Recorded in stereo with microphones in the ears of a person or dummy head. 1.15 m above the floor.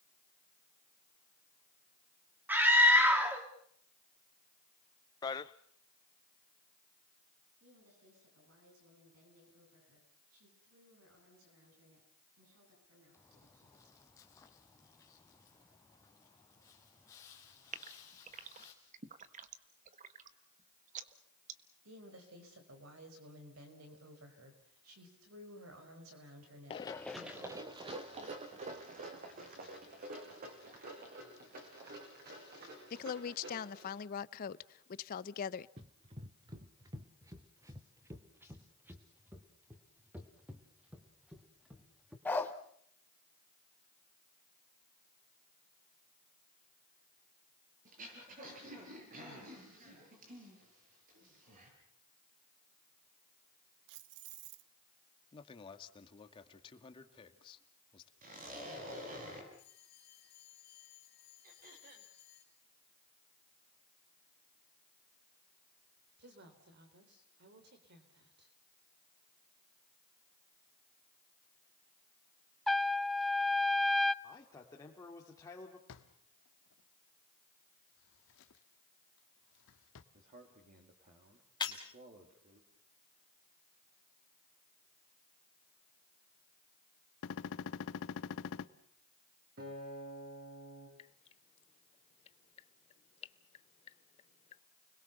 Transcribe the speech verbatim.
Ryder? Seeing the face of the wise woman bending over her, she threw her arms around her neck and held up her mouth to the kiss. Seeing the face of the wise woman bending over her, she threw her arms around her neck and held up her mouth. Niccolo reached down the finely wrought coat, which fell together. Nothing less than to look after two hundred pigs was the... Tis well, said Albert. I will take care of that. I thought that Emperor was the title of a... His heart began to pound, and he swallowed for...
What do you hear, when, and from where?
2.5 s a scream: 10° right (ahead or behind), 3 m
5.2 s a man speaking: 25° left (ahead or behind), 0.5 m
7.6 s a woman speaking: 85° right, 10 m
13.1 s footsteps: 15° left (ahead or behind), 2.0 m
17.7 s a gasp: 45° right (ahead or behind), 1.5 m
21.9 s a woman speaking: 80° right, 5 m
26.7 s running footsteps: 25° left (ahead or behind), 1.3 m; by 33.9 s 55° right (ahead or behind), 9 m
32.9 s a woman speaking: 50° left (ahead or behind), 0.9 m
35.8 s running footsteps: 25° right (ahead or behind), 1.1 m; by 42.1 s 5° right (ahead or behind), 3.5 m
42.2 s a dog barking: 10° left (ahead or behind), 1.6 m
47.9 s throat clearing: 45° right (ahead or behind), 8 m
53.9 s keys jangling: 65° right (ahead or behind), 0.6 m
55.3 s a man speaking: 25° left (ahead or behind), 2 m
58.2 s a zipper: 50° right (ahead or behind), 7.5 m
59.5 s a bell: 65° left (ahead or behind), 3.5 m
61.4 s throat clearing: 45° right (ahead or behind), 3.5 m
66.2 s a woman speaking: 60° right (ahead or behind), 3.5 m
72.7 s a trumpet: centre (ahead or behind), 0.7 m
74.2 s a man speaking: 15° left (ahead or behind), 2.5 m
75.9 s a drawer: 80° left, 1.6 m
80.1 s a man speaking: 45° right (ahead or behind), 3 m
81.6 s breaking glass: 20° left (ahead or behind), 2.5 m
87.2 s a gunshot: 70° left (ahead or behind), 0.9 m
89.6 s a guitar: 55° right (ahead or behind), 7 m
91.0 s dripping: 35° left (ahead or behind), 0.7 m